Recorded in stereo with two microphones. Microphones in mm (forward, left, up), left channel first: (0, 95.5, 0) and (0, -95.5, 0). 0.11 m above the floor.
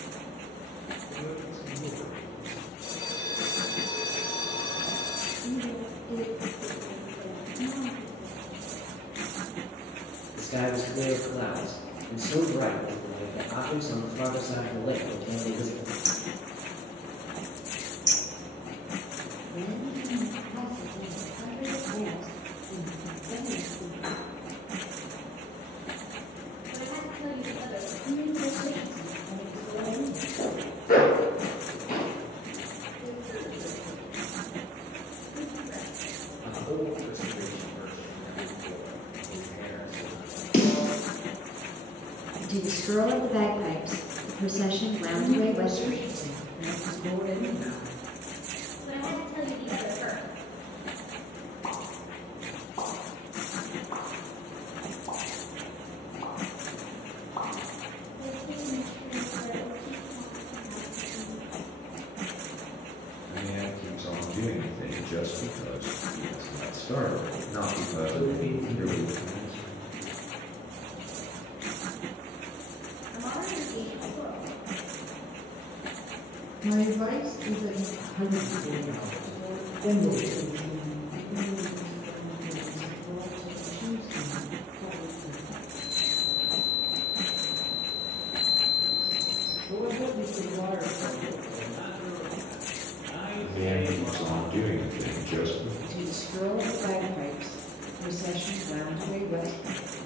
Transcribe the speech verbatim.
The sky was clear of clouds, and so bright that objects on the farther side of the lake were plainly visible. To the skirl of the bagpipes, the procession wound away westward. Let's go in now. But I had to tell you the other first. There's been a transfer. It keeps on happening. A man keeps on doing a thing just because he has got started, not because of any clearly defined reason. My advice is that you contemplate hours, or when you're occasionally beginning to find things difficult to choose to follow your pulse. So what is the water polo a matter of fact? I the man keeps on doing a thing just because. To the skirl of the bagpipes, the procession wound away westward.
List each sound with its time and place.
1.1 s a man speaking: 40° left (ahead or behind), 1.8 m
2.8 s a bell: 20° left (ahead or behind), 0.8 m
5.4 s a woman speaking: 15° left (ahead or behind), 1.4 m
10.4 s a man speaking: 30° left (ahead or behind), 2 m
16.1 s hammering: 45° right (ahead or behind), 0.6 m
19.5 s a woman speaking: 5° left (ahead or behind), 2 m
24.0 s a piano: 10° left (ahead or behind), 2.5 m
26.7 s a woman speaking: 30° right (ahead or behind), 1.7 m
28.0 s a woman speaking: 10° left (ahead or behind), 2.5 m
30.4 s a zipper: 50° left (ahead or behind), 1.9 m
33.0 s a woman speaking: centre (ahead or behind), 1.7 m
36.4 s a man speaking: 15° left (ahead or behind), 1.6 m
40.5 s a snare drum: 50° left (ahead or behind), 2.5 m
42.4 s a woman speaking: 5° right (ahead or behind), 1.1 m
45.1 s a woman speaking: centre (ahead or behind), 1.5 m
48.9 s a woman speaking: 35° left (ahead or behind), 1.7 m
51.6 s a pop: 25° left (ahead or behind), 2.5 m
58.2 s a woman speaking: 35° left (ahead or behind), 1.8 m
63.3 s a man speaking: 15° left (ahead or behind), 1.4 m
68.1 s a man speaking: 5° right (ahead or behind), 1.7 m
73.1 s a woman speaking: 20° right (ahead or behind), 1.5 m
76.6 s a woman speaking: 25° right (ahead or behind), 1.3 m
78.0 s a man speaking: 15° right (ahead or behind), 2 m
79.3 s a woman speaking: 35° right (ahead or behind), 1.5 m
85.7 s a chime: 30° left (ahead or behind), 2 m
89.7 s a man speaking: 40° right (ahead or behind), 2 m
91.5 s a man speaking: 10° left (ahead or behind), 1.9 m
93.4 s a man speaking: 30° right (ahead or behind), 2.5 m
95.8 s a woman speaking: 45° right (ahead or behind), 2 m